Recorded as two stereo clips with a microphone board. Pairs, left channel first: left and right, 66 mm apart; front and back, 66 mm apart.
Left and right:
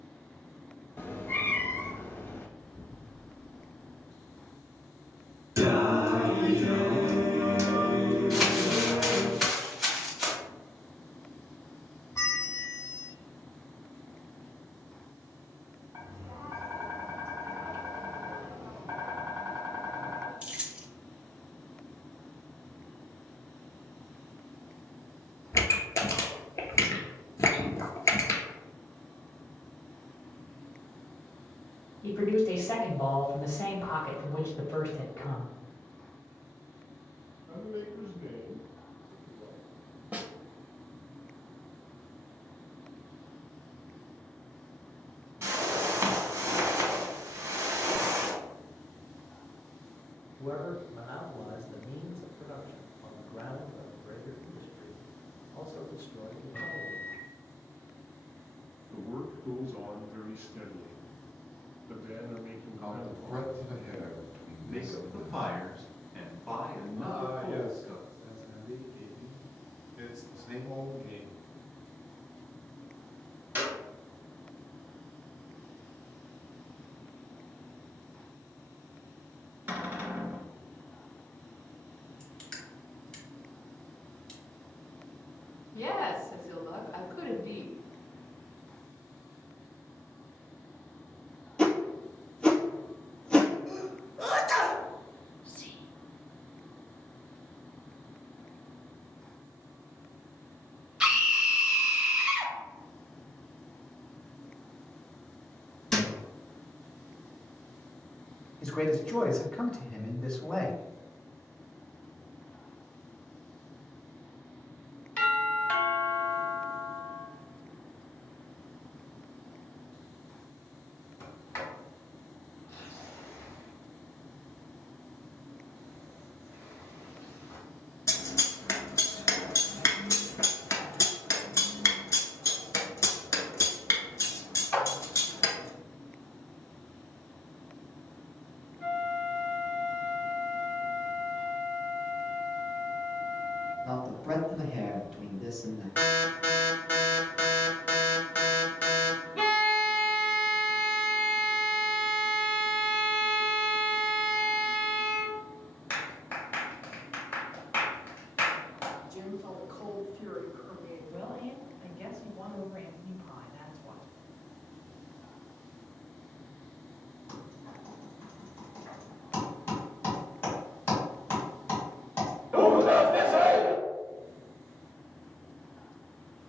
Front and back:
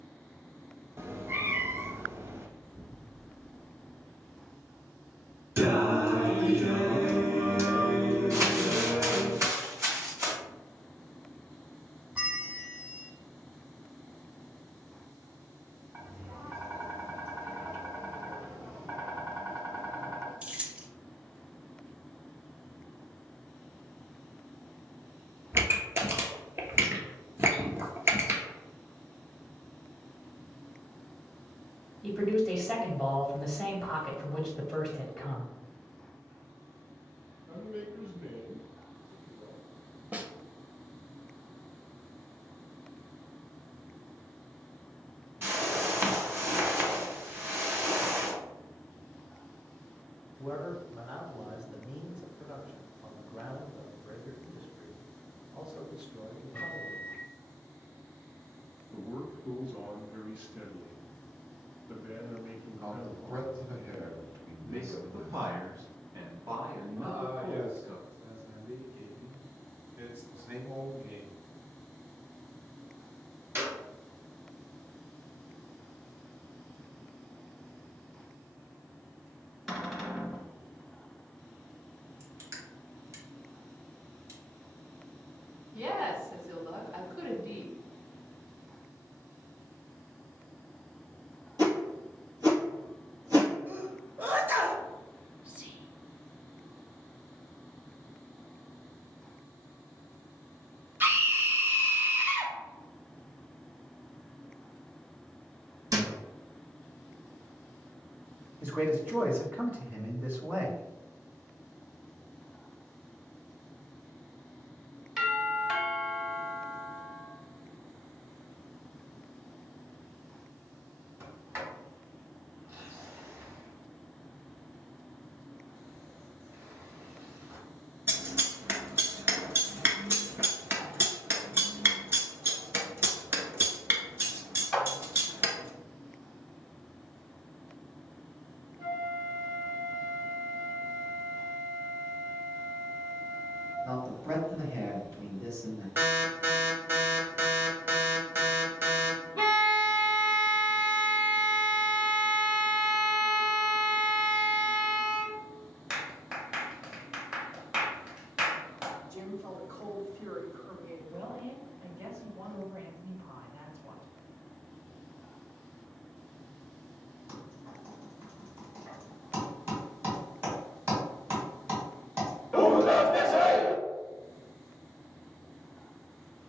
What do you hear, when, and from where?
1.0 s a cat meowing: 140° left, 0.5 m
2.6 s an explosion: 145° left, 1.0 m
5.6 s singing: 130° right, 1.4 m
8.3 s crumpling: straight behind, 2 m
12.2 s a bell: 115° left, 1.2 m
15.9 s tapping: 130° right, 1.4 m
20.4 s keys jangling: 135° right, 0.6 m
25.5 s a pop: 130° left, 1.0 m
32.0 s a man speaking: 105° left, 1.4 m
37.5 s a man speaking: 145° right, 1.4 m
40.1 s a snare drum: 135° right, 0.6 m
45.4 s a whoosh: 130° right, 1.4 m
50.4 s a man speaking: 110° left, 1.8 m
56.5 s a microwave: 50° left, 0.8 m
58.9 s a man speaking: 130° right, 1.6 m
62.8 s a man speaking: 155° right, 1.8 m
64.6 s a man speaking: straight behind, 1.5 m
67.0 s a man speaking: 160° right, 1.1 m
73.5 s a clap: 140° right, 1.7 m
79.7 s a cupboard door: 95° right, 1.6 m
82.2 s crushing: 165° left, 1.3 m
85.7 s a woman speaking: 125° left, 2 m
91.6 s a whoosh: 165° left, 2 m
93.7 s a sneeze: straight behind, 0.9 m
95.4 s whispering: 135° left, 1.3 m
101.0 s a scream: 155° right, 1.1 m
105.9 s a thud: 175° left, 1.0 m
108.6 s a man speaking: 155° left, 1.5 m
115.2 s a doorbell: 110° left, 1.5 m
121.2 s a sliding door: 135° left, 1.4 m
128.1 s scissors: 130° left, 0.9 m
134.7 s a clap: 75° left, 1.4 m
138.8 s a flute: 170° left, 2.5 m
143.8 s a man speaking: 175° right, 1.9 m
146.0 s an alarm: 140° left, 1.1 m
149.4 s a violin: straight behind, 1.9 m
155.9 s a clap: 110° left, 1.2 m
159.1 s a woman speaking: 160° right, 1.9 m
161.1 s a woman speaking: 160° left, 1.9 m
167.3 s typing on a keyboard: 135° left, 2.5 m
172.5 s a shout: 80° right, 0.9 m